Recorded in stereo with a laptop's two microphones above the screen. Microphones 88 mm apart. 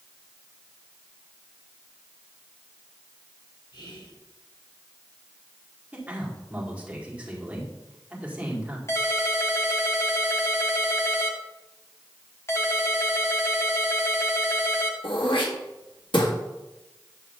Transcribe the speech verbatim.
Ow, mumbled Stacy sleepily, at the same time.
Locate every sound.
3.7 s whispering: 70° left (ahead or behind), 4.5 m
5.9 s a man speaking: 15° right (ahead or behind), 2 m
8.9 s a ringtone: 35° left (ahead or behind), 1.1 m
15.0 s throat clearing: 75° left (ahead or behind), 1.8 m